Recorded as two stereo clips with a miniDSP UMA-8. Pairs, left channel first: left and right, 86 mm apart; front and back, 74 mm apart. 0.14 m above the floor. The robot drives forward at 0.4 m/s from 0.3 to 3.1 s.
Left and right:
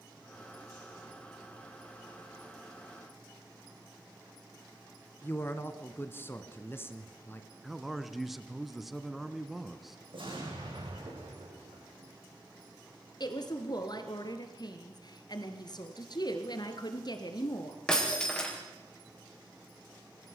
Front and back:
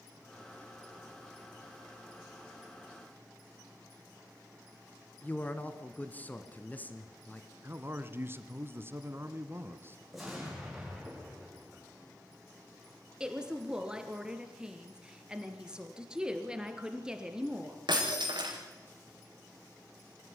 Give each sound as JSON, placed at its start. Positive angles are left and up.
{"t": 5.2, "sound": "a man speaking", "azimuth_deg": 50, "distance_m": 1.8}
{"t": 7.6, "sound": "a man speaking", "azimuth_deg": -175, "distance_m": 1.6}
{"t": 10.1, "sound": "an explosion", "azimuth_deg": -95, "distance_m": 9.5}
{"t": 13.2, "sound": "a woman speaking", "azimuth_deg": 105, "distance_m": 3.0}
{"t": 17.9, "sound": "breaking glass", "azimuth_deg": 170, "distance_m": 5.0}